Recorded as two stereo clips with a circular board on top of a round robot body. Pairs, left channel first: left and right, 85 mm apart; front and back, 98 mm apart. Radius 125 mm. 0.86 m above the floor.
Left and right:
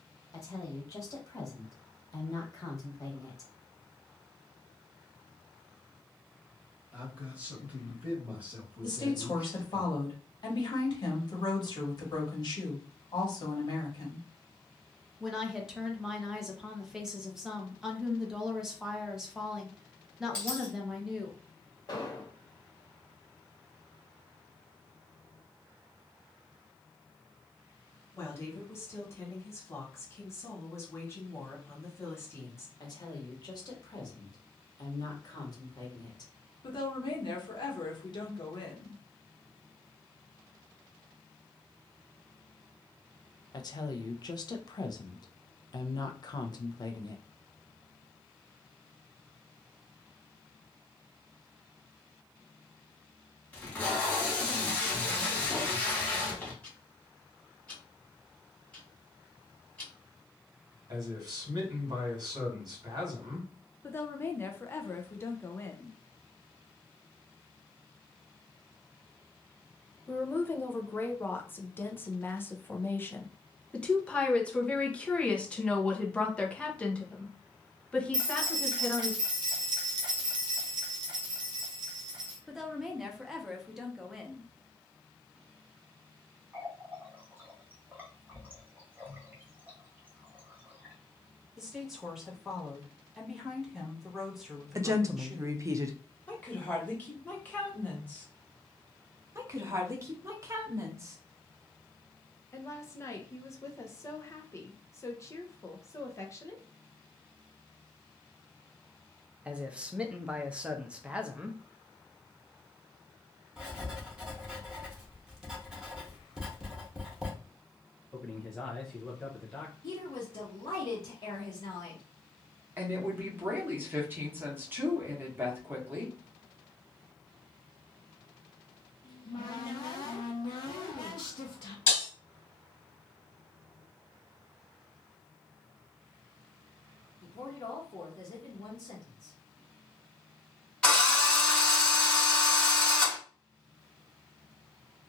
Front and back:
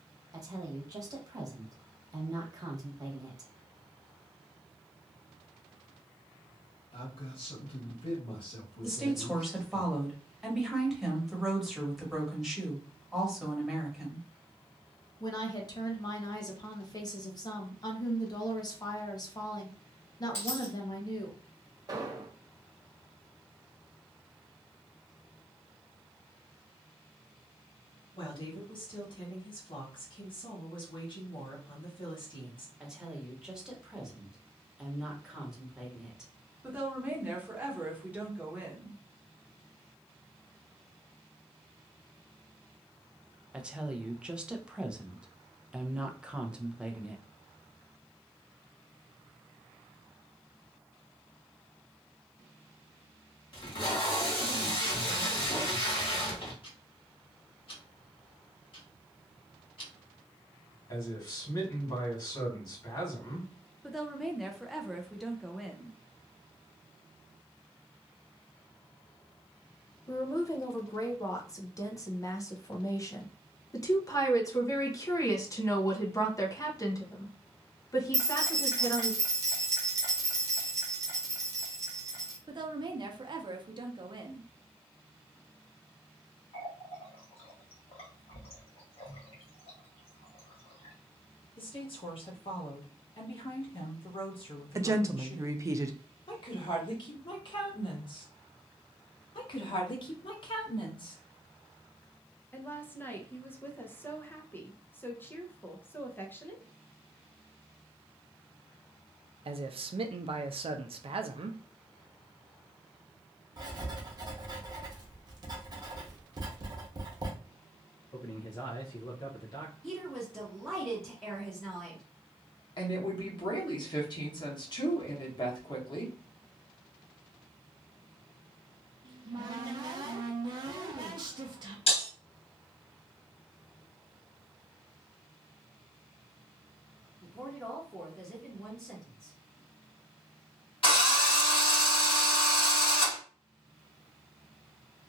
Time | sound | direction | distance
0.3 | a woman speaking | 135° left | 1.2 m
6.9 | a man speaking | 20° right | 1.5 m
8.8 | a woman speaking | 95° left | 1.4 m
15.2 | a woman speaking | 10° right | 1.0 m
20.3 | a dropped coin | 20° left | 1.7 m
21.9 | an explosion | 130° left | 0.7 m
28.1 | a woman speaking | 35° left | 1.6 m
32.8 | a woman speaking | 100° left | 1.3 m
36.6 | a woman speaking | 105° left | 1.2 m
43.5 | a woman speaking | 100° left | 0.6 m
53.5 | tape being pulled | 20° left | 1.8 m
56.6 | ticking | 15° left | 1.6 m
60.9 | a man speaking | 45° right | 1.4 m
63.8 | a woman speaking | 90° left | 0.6 m
70.1 | a woman speaking | 35° left | 0.7 m
73.7 | a woman speaking | 25° left | 0.9 m
78.1 | keys jangling | 125° right | 0.7 m
82.5 | a woman speaking | 175° right | 0.8 m
86.5 | a running tap | 20° right | 1.3 m
91.6 | a woman speaking | 5° right | 1.4 m
94.8 | a woman speaking | 130° right | 0.6 m
96.3 | a woman speaking | 20° left | 1.5 m
99.3 | a woman speaking | 35° right | 0.9 m
102.5 | a woman speaking | 60° left | 0.9 m
109.5 | a man speaking | 165° right | 0.5 m
113.6 | writing | 165° right | 1.2 m
118.1 | a man speaking | 15° left | 0.8 m
119.8 | a woman speaking | 90° left | 1.1 m
122.8 | a woman speaking | 25° right | 1.2 m
129.0 | a cupboard door | 130° left | 0.5 m
131.9 | breaking glass | 20° left | 1.9 m
137.2 | a woman speaking | 85° left | 1.1 m
140.8 | a drill | 15° left | 1.5 m